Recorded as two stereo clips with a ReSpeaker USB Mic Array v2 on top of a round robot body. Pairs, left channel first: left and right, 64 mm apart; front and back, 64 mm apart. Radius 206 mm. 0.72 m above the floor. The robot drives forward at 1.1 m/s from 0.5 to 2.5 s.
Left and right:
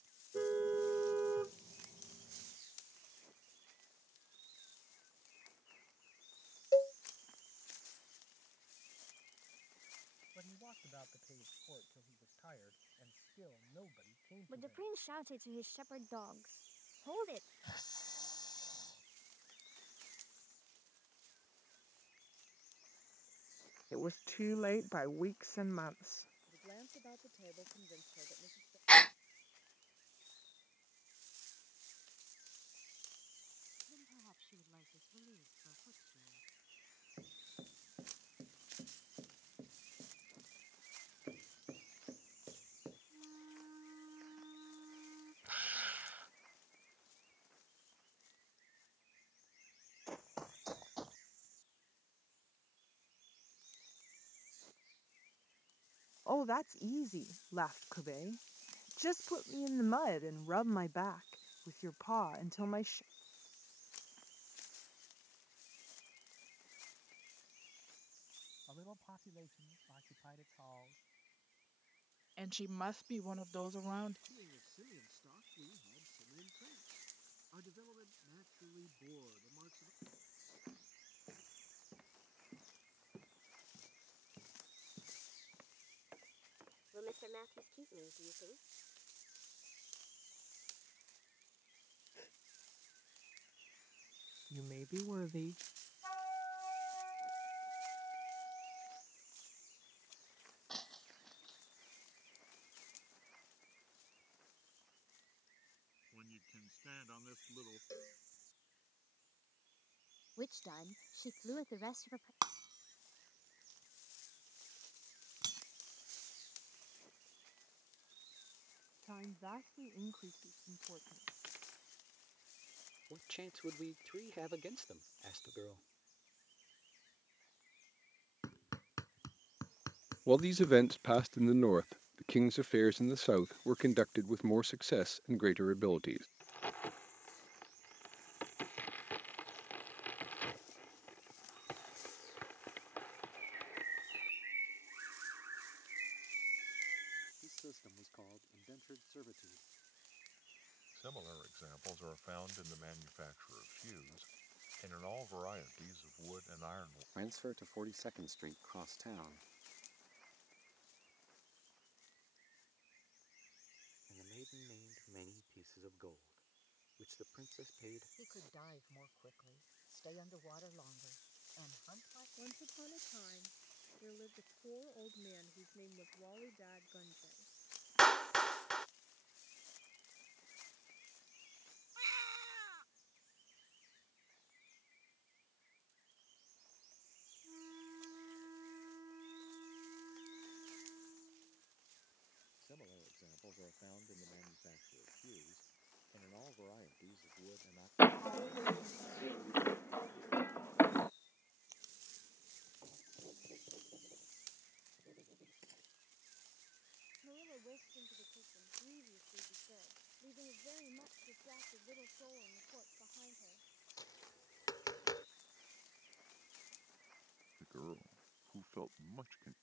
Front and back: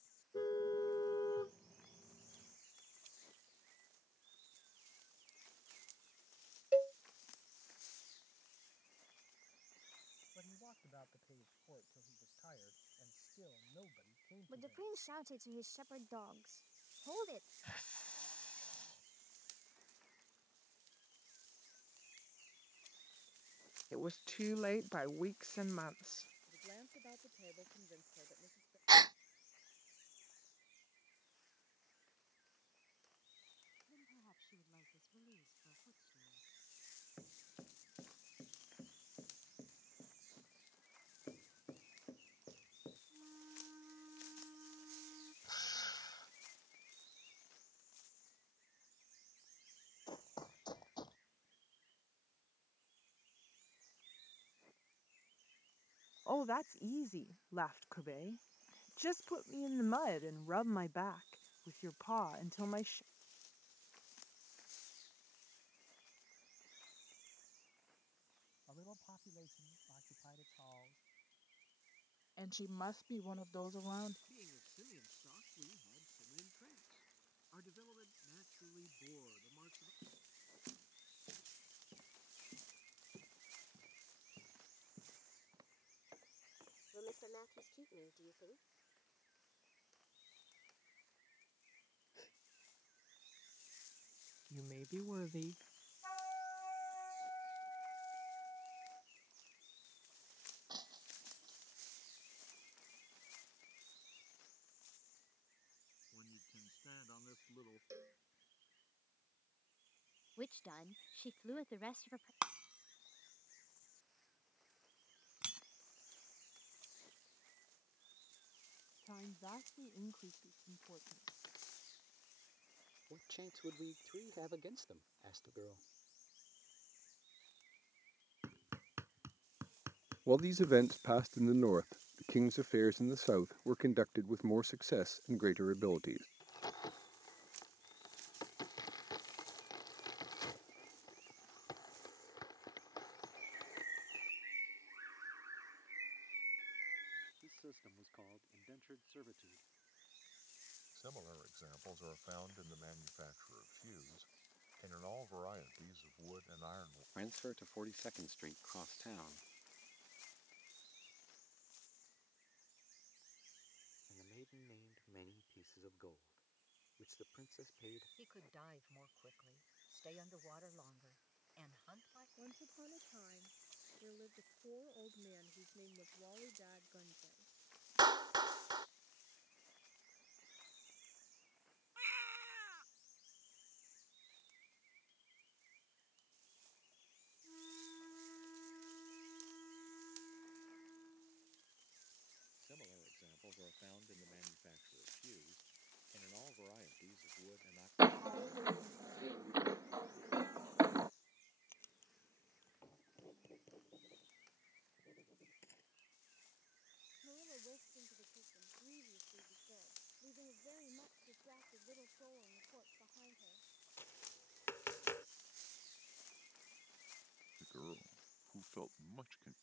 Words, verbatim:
But he walked about the paved court till he was tired, and still nobody came to him. But the prince shouted to his shepherd dogs, "Hold it!" It was too late by weeks and months. The glance about the table convinced her that Missus Bennet... Then perhaps she would like this valise for a footstool. "Oh, that's easy," laughed Kobay. "Just put me in the mud and rub my back with your paw until my sh..." A little population occupied its halls. And she must be one of those around. Being of simian stock, we had simian traits. Our development naturally bore the marks of... Will Mister Matthews keep me, do you think? You may be worthy. When you can stand on this little... Which done, she flew at the rest of her... Time vastly increases importance. What chance would we three have against them? Asked the girl. While these events passed in the north, the king's affairs in the south were conducted with more success and greater abilities. This system was called indentured servitude. Similar examples are found in the manufacture of shoes and in all varieties of wood and ironwork. Transfer to forty-second Street, Crosstown. And the maiden named many pieces of gold, which the princess paid. He could dive more quickly, stay underwater longer, and hunt like... Once upon a time, there lived a poor old man whose name was Wali Dad Gunjay. Similar examples are found in the manufacture of shoes and in all varieties of wood and iron. Marilla whisked into the kitchen, grievously disturbed, leaving a very much distracted little soul on the porch behind her. The girl, who felt much con-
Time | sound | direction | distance
0.3 | a car horn | 25° right | ?
6.7 | a cowbell | 110° left | ?
10.3 | a man speaking | 30° left | ?
14.5 | a woman speaking | 145° right | ?
17.6 | a hiss | 70° left | ?
23.9 | a woman speaking | 75° left | ?
26.5 | a woman speaking | 125° left | ?
28.9 | a gasp | 165° left | ?
33.9 | a woman speaking | 15° right | ?
37.2 | footsteps | 90° right | ?
43.1 | a flute | 120° right | ?
45.4 | a drill | 25° right | ?
50.1 | running footsteps | straight ahead | ?
56.3 | a woman speaking | 50° left | ?
68.7 | a man speaking | 10° left | ?
72.4 | a woman speaking | 5° right | ?
74.3 | a man speaking | 80° right | ?
80.0 | footsteps | 175° right | ?
86.9 | a woman speaking | 25° right | ?
92.1 | a gasp | 35° left | ?
94.5 | a woman speaking | 120° right | ?
96.0 | a flute | 45° left | ?
100.7 | breaking glass | 175° left | ?
106.1 | a man speaking | 15° right | ?
107.9 | a cowbell | 130° left | ?
110.4 | a woman speaking | 65° left | ?
112.4 | breaking glass | 105° right | ?
119.0 | a woman speaking | 25° right | ?
121.3 | a dropped coin | 25° right | ?
123.1 | a man speaking | 170° right | ?
128.4 | hammering | 130° left | ?
130.3 | a man speaking | straight behind | ?
136.4 | a crack | 25° left | ?
143.4 | a bird | 140° right | ?
147.4 | a man speaking | 115° left | ?
150.9 | a man speaking | 155° right | ?
157.2 | a man speaking | 70° right | ?
164.1 | a man speaking | 45° right | ?
168.2 | a woman speaking | 100° left | ?
172.4 | a woman speaking | 140° left | ?
178.0 | a clap | 170° left | ?
182.0 | a baby crying | 125° right | ?
187.4 | a flute | 55° right | ?
192.6 | a man speaking | 95° left | ?
198.0 | a door slam | 145° left | ?
201.7 | writing | 55° right | ?
205.6 | a gunshot | 50° right | ?
207.2 | a woman speaking | 140° right | ?
214.0 | tapping | 55° left | ?
217.6 | a man speaking | 100° right | ?